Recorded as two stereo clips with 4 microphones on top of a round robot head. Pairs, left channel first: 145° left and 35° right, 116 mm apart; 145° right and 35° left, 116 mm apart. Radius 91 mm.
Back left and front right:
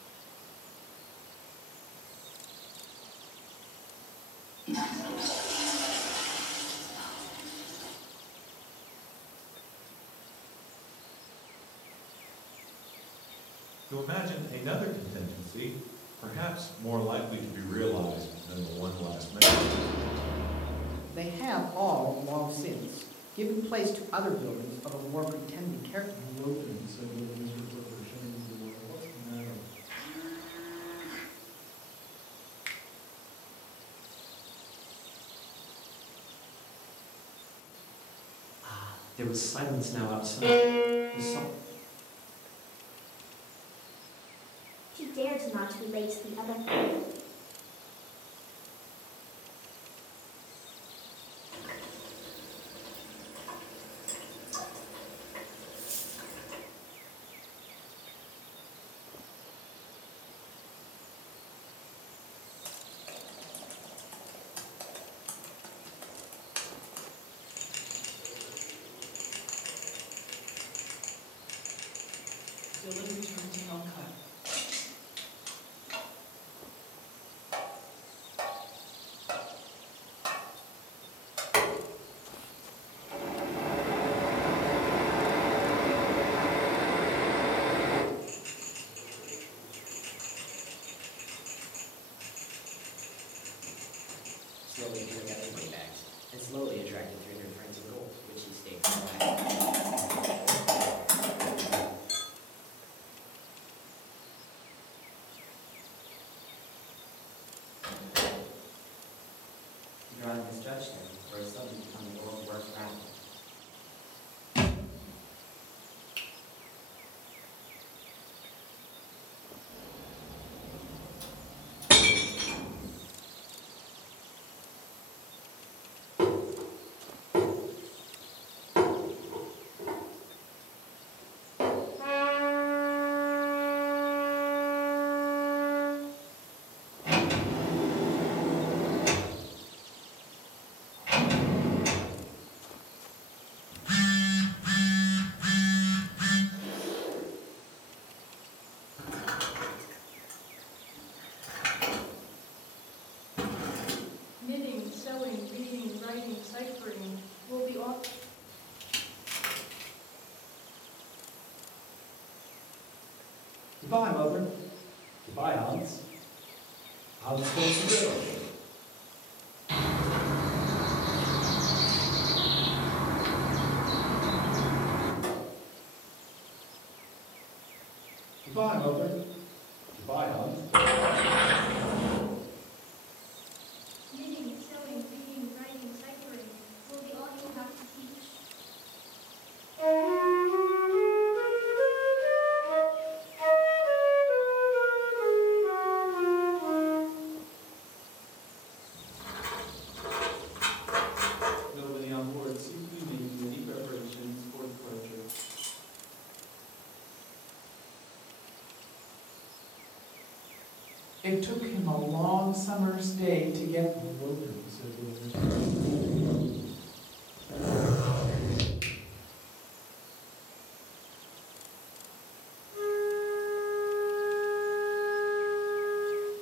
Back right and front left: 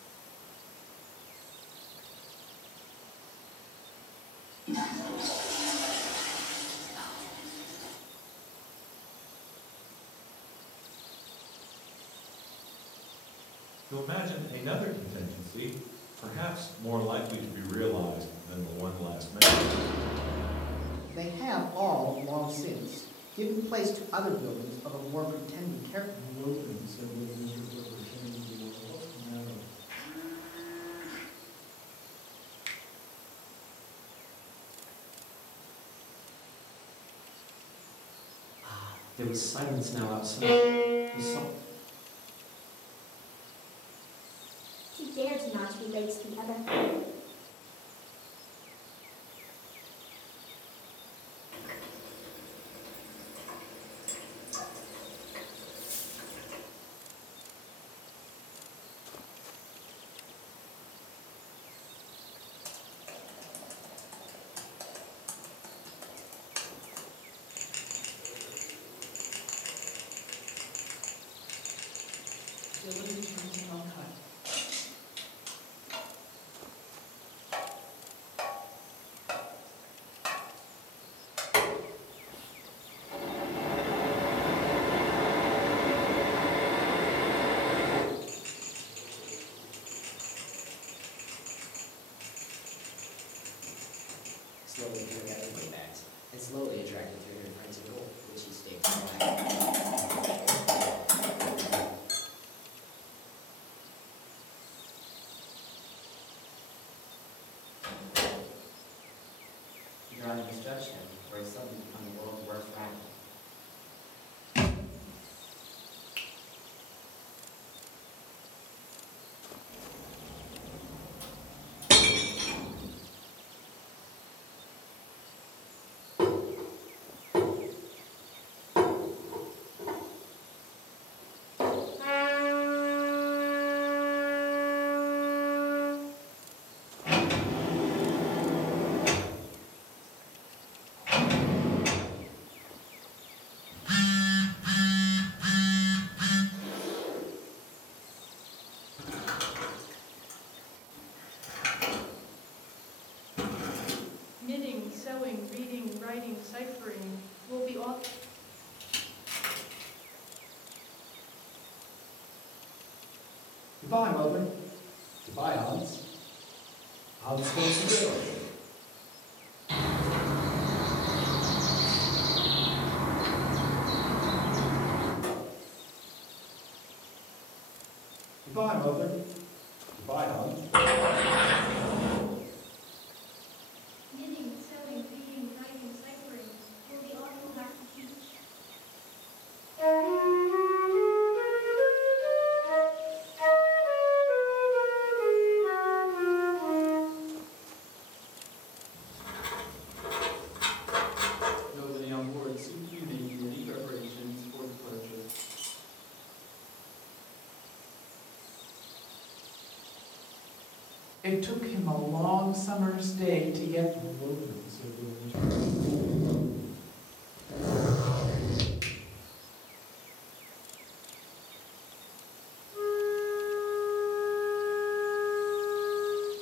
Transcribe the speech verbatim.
To imagine another contingency, perhaps more likely to be realized than the one last mentioned. They have all, long since, given place to other buildings of a more pretending character. Ah, there was silence now outside. The song. She dared not to relate to the other. Slowly peeling out the money bags, and slowly attracted three hundred francs of gold, which he staked in the lap. God has judged him, for his son will become the world's worst rival. Sewing, reading, writing, ciphering will be all. Goodbye, Mother. Goodbye, Hans. Hans goes to riddle. Goodbye, Mother. Goodbye, Hans. It took him a long summer's day to get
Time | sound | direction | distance
4.7 | a toilet flushing | 55° left | 0.6 m
7.0 | whispering | 125° left | 0.8 m
13.9 | a man speaking | 5° left | 0.7 m
19.4 | a door slam | 55° right | 1.0 m
21.1 | a man speaking | 20° left | 0.6 m
26.1 | a man speaking | 105° right | 1.5 m
29.9 | a blender | 100° right | 1.7 m
32.7 | a finger snap | 35° left | 0.6 m
38.6 | a man speaking | 65° left | 0.8 m
40.4 | a violin | straight behind | 0.6 m
45.0 | a woman speaking | 135° right | 1.4 m
46.7 | a pop | 40° right | 1.2 m
51.5 | a running tap | 30° left | 1.2 m
55.7 | a dropped coin | 70° right | 0.6 m
62.6 | typing on a keyboard | 10° left | 0.7 m
67.5 | a bell | 175° left | 0.6 m
72.7 | a woman speaking | 130° right | 0.9 m
74.4 | crushing | 45° left | 1.2 m
77.5 | tapping | 50° right | 0.8 m
81.5 | boiling | 120° right | 1.3 m
88.2 | a bell | 25° left | 1.0 m
94.7 | a man speaking | 105° right | 0.7 m
98.8 | typing on a keyboard | 120° right | 1.6 m
102.1 | a clink | 160° left | 0.6 m
107.8 | a door slam | 115° right | 1.2 m
110.1 | a man speaking | 95° right | 1.5 m
114.5 | a thud | 160° right | 0.7 m
116.2 | a finger snap | 35° right | 0.8 m
119.7 | a sliding door | 25° right | 0.9 m
121.9 | breaking glass | 40° left | 0.8 m
126.2 | dishes clattering | 15° right | 0.8 m
132.0 | a trumpet | 150° right | 0.6 m
137.0 | a sliding door | 70° right | 1.7 m
143.7 | a phone buzzing | 80° left | 1.2 m
146.5 | a zipper | 75° right | 1.9 m
149.0 | crumpling | 115° right | 1.9 m
154.4 | a woman speaking | 115° left | 0.6 m
158.0 | a crack | 130° right | 1.5 m
163.8 | a man speaking | 95° right | 1.0 m
167.4 | a sneeze | 5° right | 0.9 m
169.7 | a bird | 5° right | 0.6 m
175.2 | a thud | 85° right | 1.0 m
178.5 | a man speaking | 30° right | 1.1 m
180.7 | a splash | 90° right | 1.1 m
184.1 | a woman speaking | 45° left | 1.1 m
189.8 | a flute | 40° right | 1.5 m
198.9 | writing | 160° right | 0.7 m
201.7 | a man speaking | 85° right | 1.7 m
205.3 | a clink | 55° left | 1.0 m
211.2 | a woman speaking | 40° right | 1.3 m
213.9 | a man speaking | 135° right | 1.5 m
215.3 | a zipper | 160° right | 0.8 m
218.8 | a finger snap | 15° right | 1.1 m
222.7 | a flute | 80° right | 0.7 m